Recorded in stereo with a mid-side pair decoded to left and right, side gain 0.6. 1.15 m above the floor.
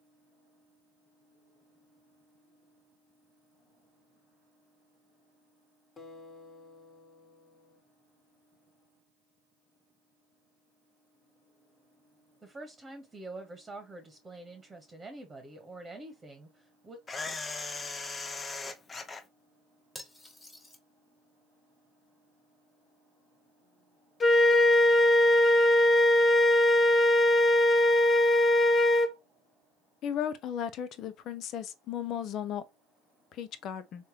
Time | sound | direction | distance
6.0 | a guitar | 30° left | 1.7 m
12.4 | a woman speaking | 20° right | 1.2 m
17.1 | a camera shutter | 25° left | 0.7 m
19.9 | cutlery clinking | 15° left | 1.9 m
24.2 | a flute | 30° left | 0.9 m
30.0 | a woman speaking | 55° left | 0.8 m